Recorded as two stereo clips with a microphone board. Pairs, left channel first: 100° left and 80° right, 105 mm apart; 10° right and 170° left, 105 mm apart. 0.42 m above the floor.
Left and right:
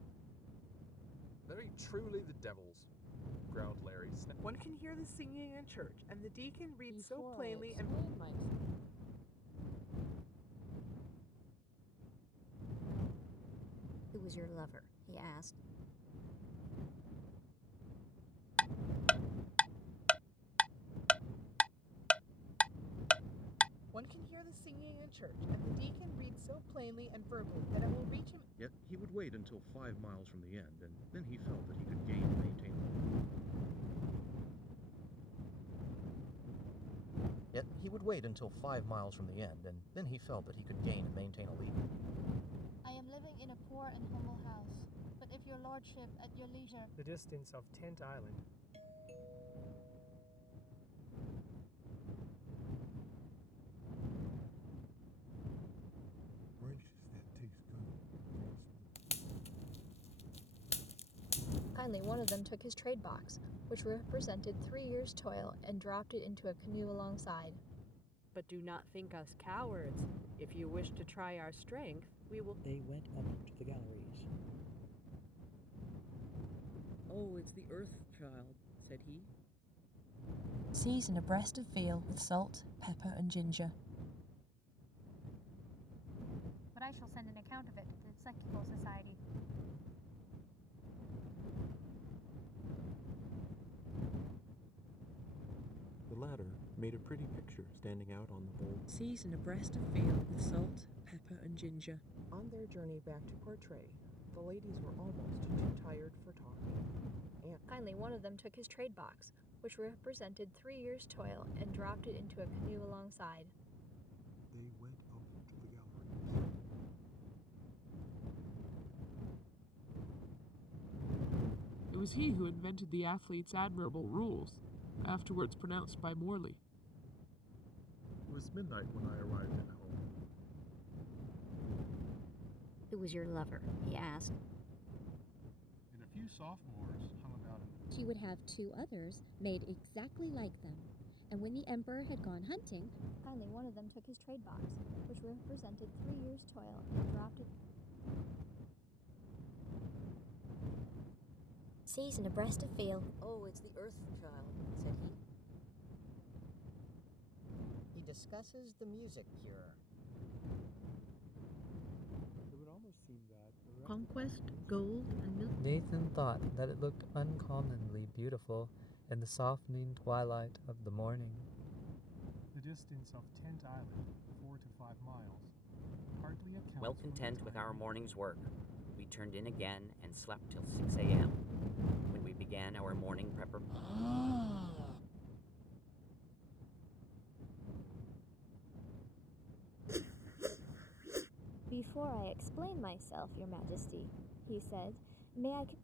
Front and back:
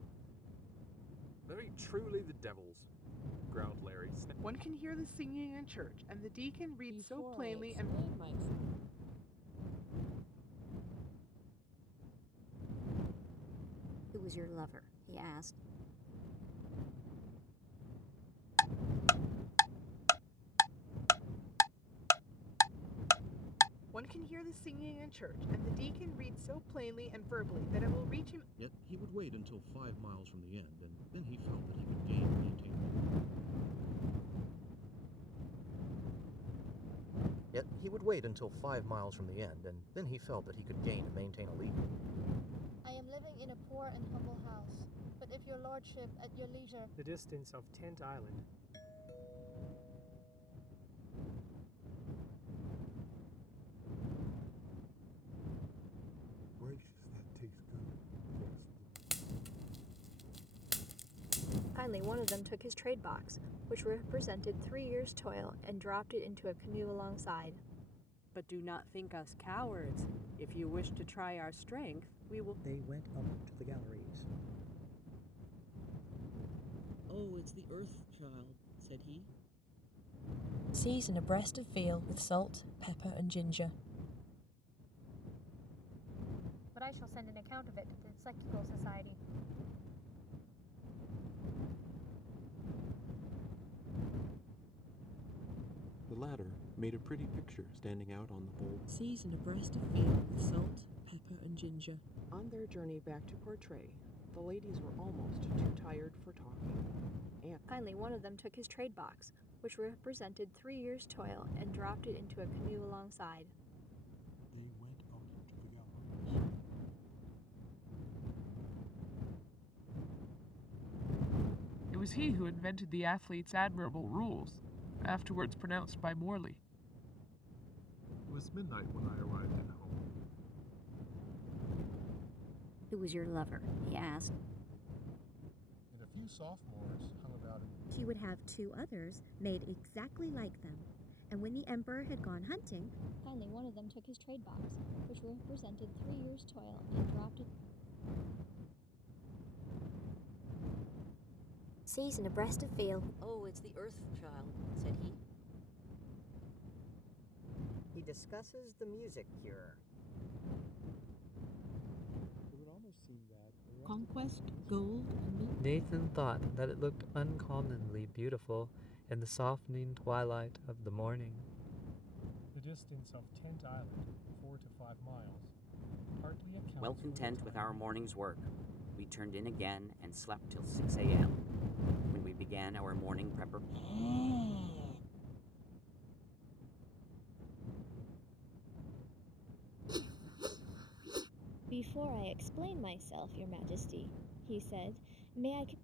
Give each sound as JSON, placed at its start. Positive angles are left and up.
{"t": 1.5, "sound": "a man speaking", "azimuth_deg": 125}
{"t": 4.4, "sound": "a woman speaking", "azimuth_deg": 115}
{"t": 6.9, "sound": "a woman speaking", "azimuth_deg": 140}
{"t": 14.1, "sound": "a woman speaking", "azimuth_deg": 130}
{"t": 18.6, "sound": "ticking", "azimuth_deg": 30}
{"t": 23.9, "sound": "a woman speaking", "azimuth_deg": -90}
{"t": 28.6, "sound": "a man speaking", "azimuth_deg": 180}
{"t": 37.5, "sound": "a man speaking", "azimuth_deg": 130}
{"t": 42.8, "sound": "a woman speaking", "azimuth_deg": 135}
{"t": 47.0, "sound": "a man speaking", "azimuth_deg": 135}
{"t": 48.7, "sound": "a doorbell", "azimuth_deg": -70}
{"t": 56.6, "sound": "a man speaking", "azimuth_deg": -135}
{"t": 59.0, "sound": "a pop", "azimuth_deg": 80}
{"t": 61.8, "sound": "a woman speaking", "azimuth_deg": 120}
{"t": 68.3, "sound": "a woman speaking", "azimuth_deg": -35}
{"t": 72.6, "sound": "a man speaking", "azimuth_deg": 110}
{"t": 77.1, "sound": "a woman speaking", "azimuth_deg": 175}
{"t": 80.7, "sound": "a woman speaking", "azimuth_deg": -35}
{"t": 86.8, "sound": "a woman speaking", "azimuth_deg": -135}
{"t": 96.1, "sound": "a man speaking", "azimuth_deg": 70}
{"t": 98.9, "sound": "a woman speaking", "azimuth_deg": -165}
{"t": 102.3, "sound": "a woman speaking", "azimuth_deg": -115}
{"t": 107.7, "sound": "a woman speaking", "azimuth_deg": -135}
{"t": 114.5, "sound": "a man speaking", "azimuth_deg": -25}
{"t": 121.9, "sound": "a woman speaking", "azimuth_deg": 70}
{"t": 128.3, "sound": "a man speaking", "azimuth_deg": 45}
{"t": 132.9, "sound": "a woman speaking", "azimuth_deg": 145}
{"t": 135.9, "sound": "a man speaking", "azimuth_deg": -155}
{"t": 137.9, "sound": "a woman speaking", "azimuth_deg": 55}
{"t": 143.2, "sound": "a woman speaking", "azimuth_deg": 35}
{"t": 151.9, "sound": "a woman speaking", "azimuth_deg": -60}
{"t": 153.2, "sound": "a woman speaking", "azimuth_deg": 75}
{"t": 157.9, "sound": "a man speaking", "azimuth_deg": -70}
{"t": 162.5, "sound": "a man speaking", "azimuth_deg": 30}
{"t": 163.8, "sound": "a woman speaking", "azimuth_deg": 180}
{"t": 165.6, "sound": "a man speaking", "azimuth_deg": 70}
{"t": 172.5, "sound": "a man speaking", "azimuth_deg": -30}
{"t": 176.8, "sound": "a man speaking", "azimuth_deg": 145}
{"t": 183.7, "sound": "a blender", "azimuth_deg": 10}
{"t": 189.9, "sound": "a whoosh", "azimuth_deg": -145}
{"t": 191.7, "sound": "a woman speaking", "azimuth_deg": 170}